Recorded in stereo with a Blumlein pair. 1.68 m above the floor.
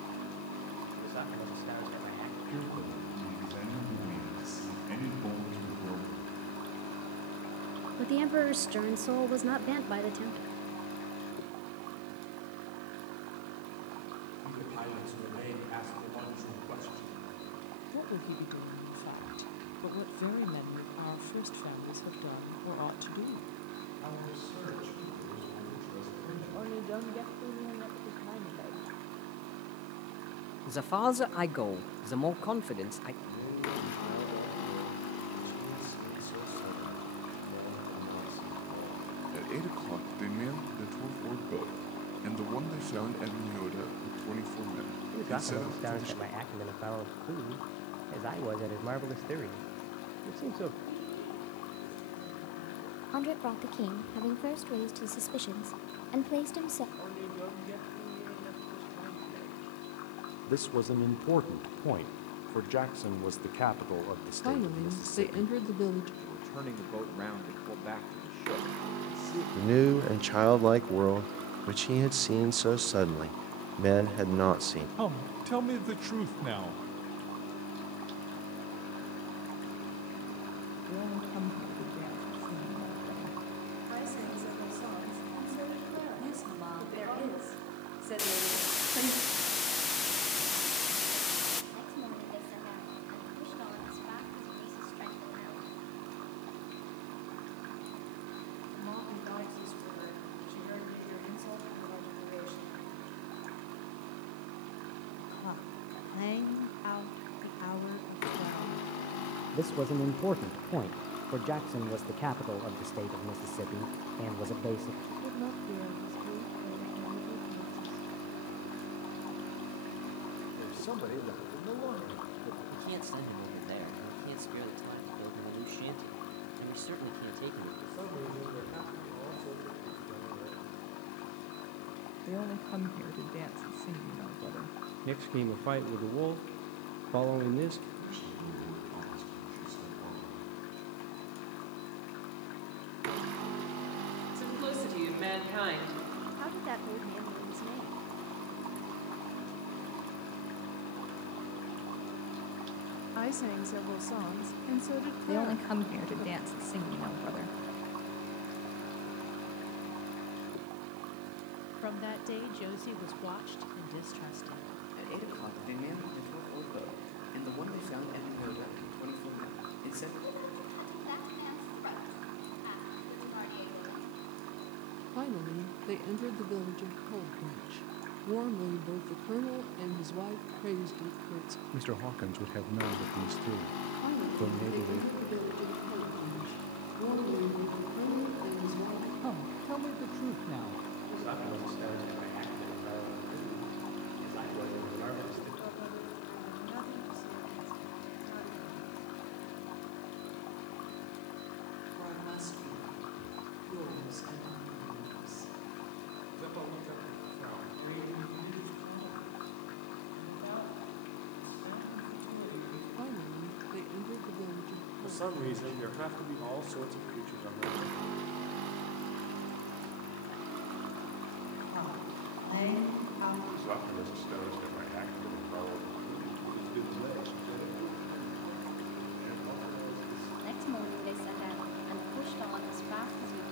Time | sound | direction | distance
1.0 | a man speaking | 65° right | 2 m
2.5 | a man speaking | straight ahead | 3.5 m
8.0 | a woman speaking | 50° right | 0.8 m
14.4 | a man speaking | 55° right | 6 m
17.9 | a woman speaking | 70° left | 0.6 m
24.0 | a man speaking | 50° right | 8.5 m
26.5 | a woman speaking | 30° right | 1.3 m
30.7 | a man speaking | 20° left | 0.6 m
33.2 | a man speaking | 65° left | 2.5 m
39.3 | a man speaking | 20° right | 1.7 m
45.1 | a man speaking | 20° right | 0.9 m
50.8 | a woman speaking | 60° left | 5 m
53.1 | a woman speaking | 45° left | 0.7 m
57.0 | a woman speaking | 10° left | 3 m
60.5 | a man speaking | 55° left | 0.6 m
64.4 | a woman speaking | 40° left | 0.8 m
66.2 | a man speaking | 5° right | 1.6 m
69.5 | a man speaking | 30° right | 0.6 m
75.0 | a man speaking | 20° right | 1.2 m
80.9 | a woman speaking | 40° left | 1.9 m
83.9 | a woman speaking | 65° right | 4.5 m
86.2 | a woman speaking | 20° right | 4.5 m
88.2 | a hiss | 15° left | 1.2 m
91.7 | a woman speaking | 50° right | 4 m
98.7 | a woman speaking | 65° right | 4.5 m
105.2 | a woman speaking | 60° left | 0.7 m
109.5 | a man speaking | straight ahead | 0.7 m
115.0 | a woman speaking | 35° right | 0.9 m
120.6 | a man speaking | 50° left | 2.0 m
122.7 | a man speaking | 60° right | 0.9 m
127.8 | a man speaking | straight ahead | 4.5 m
132.3 | a woman speaking | 25° left | 0.7 m
135.1 | a man speaking | 45° right | 0.6 m
138.0 | a man speaking | 50° right | 9 m
144.3 | a woman speaking | 40° right | 5 m
146.4 | a woman speaking | 40° right | 1.0 m
153.2 | a woman speaking | 50° left | 0.6 m
155.3 | a woman speaking | 20° left | 1.7 m
161.8 | a woman speaking | 50° left | 0.8 m
165.0 | a man speaking | 40° left | 3.5 m
170.2 | a woman speaking | 65° left | 4 m
175.2 | a woman speaking | 35° right | 0.6 m
181.7 | a man speaking | 40° right | 0.5 m
184.0 | a woman speaking | 50° left | 4 m
189.2 | a man speaking | 15° right | 1.6 m
191.1 | a man speaking | 45° right | 7 m
195.6 | a woman speaking | 45° left | 3.5 m
202.0 | a woman speaking | 5° right | 5 m
206.4 | a man speaking | 35° right | 8 m
207.8 | a man speaking | 65° left | 3.5 m
213.0 | a woman speaking | 35° right | 1.1 m
215.0 | a man speaking | 25° right | 3.5 m
221.5 | a woman speaking | 70° left | 3.5 m
223.4 | a man speaking | 40° right | 4.5 m
226.4 | a man speaking | 60° right | 4.5 m
230.4 | a woman speaking | 30° left | 3.5 m